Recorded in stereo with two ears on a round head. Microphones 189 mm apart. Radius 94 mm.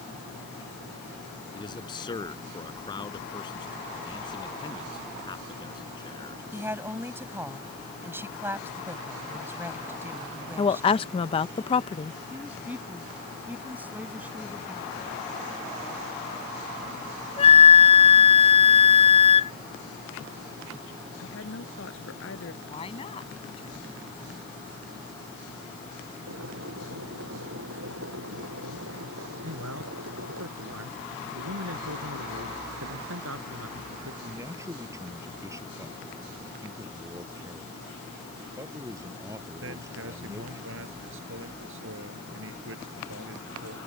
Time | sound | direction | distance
1.5 | a man speaking | 20° left (ahead or behind) | ?
6.5 | a woman speaking | 10° right (ahead or behind) | ?
10.6 | a woman speaking | 25° left (ahead or behind) | ?
12.3 | a woman speaking | 10° right (ahead or behind) | ?
17.4 | a flute | 30° left (ahead or behind) | ?
21.2 | a woman speaking | 65° left (ahead or behind) | ?
22.6 | a woman speaking | 25° left (ahead or behind) | ?
26.3 | boiling | 70° right (ahead or behind) | ?
29.4 | a man speaking | 75° right (ahead or behind) | ?
34.2 | a man speaking | 15° right (ahead or behind) | ?
39.6 | a man speaking | 65° right (ahead or behind) | ?